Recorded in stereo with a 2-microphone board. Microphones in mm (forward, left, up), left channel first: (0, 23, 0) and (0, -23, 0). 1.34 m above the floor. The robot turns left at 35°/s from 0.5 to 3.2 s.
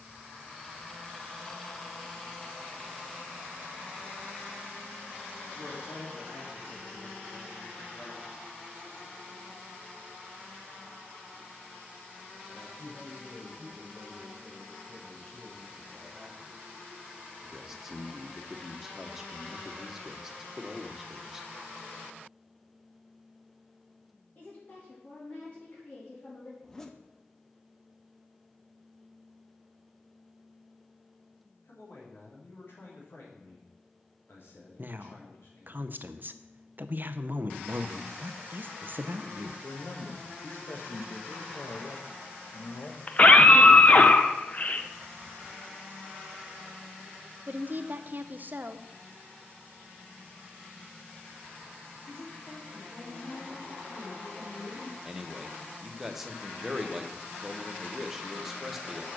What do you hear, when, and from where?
5.5 s a man speaking: 85° left, 3.5 m
12.4 s a man speaking: 15° left (ahead or behind), 4 m
17.4 s a man speaking: 10° right (ahead or behind), 0.9 m
24.4 s a woman speaking: 40° left (ahead or behind), 3 m
26.6 s a zipper: 15° left (ahead or behind), 0.8 m
31.6 s a man speaking: 65° left (ahead or behind), 3 m
34.8 s a woman speaking: 45° right (ahead or behind), 0.6 m
39.6 s a man speaking: 75° left (ahead or behind), 1.0 m
43.1 s a scream: 35° left (ahead or behind), 0.6 m
47.5 s a woman speaking: 45° right (ahead or behind), 0.5 m
52.1 s a woman speaking: 40° left (ahead or behind), 2.5 m
55.0 s a man speaking: 10° right (ahead or behind), 0.9 m